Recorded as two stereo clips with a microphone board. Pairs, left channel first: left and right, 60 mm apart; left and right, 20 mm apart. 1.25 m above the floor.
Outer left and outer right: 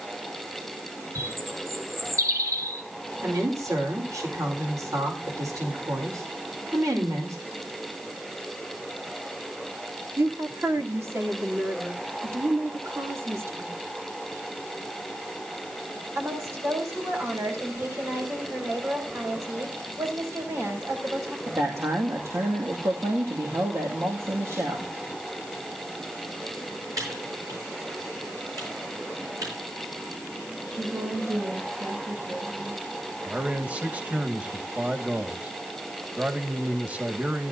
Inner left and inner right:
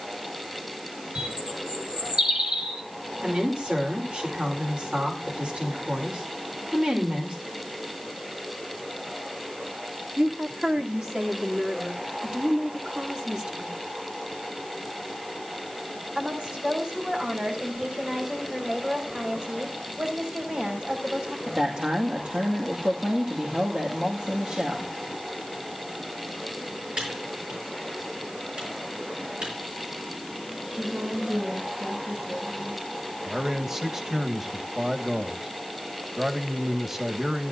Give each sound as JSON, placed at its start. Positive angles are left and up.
{"t": 1.1, "sound": "a bird", "side_deg": -55, "distance_m": 3.5}
{"t": 3.2, "sound": "a woman speaking", "side_deg": -70, "distance_m": 4.0}
{"t": 10.2, "sound": "a woman speaking", "side_deg": -45, "distance_m": 3.0}
{"t": 16.1, "sound": "a woman speaking", "side_deg": -50, "distance_m": 6.5}
{"t": 21.5, "sound": "a man speaking", "side_deg": -50, "distance_m": 2.0}
{"t": 27.0, "sound": "typing on a keyboard", "side_deg": -70, "distance_m": 8.5}
{"t": 30.7, "sound": "a woman speaking", "side_deg": -75, "distance_m": 6.5}
{"t": 33.2, "sound": "a man speaking", "side_deg": -25, "distance_m": 1.8}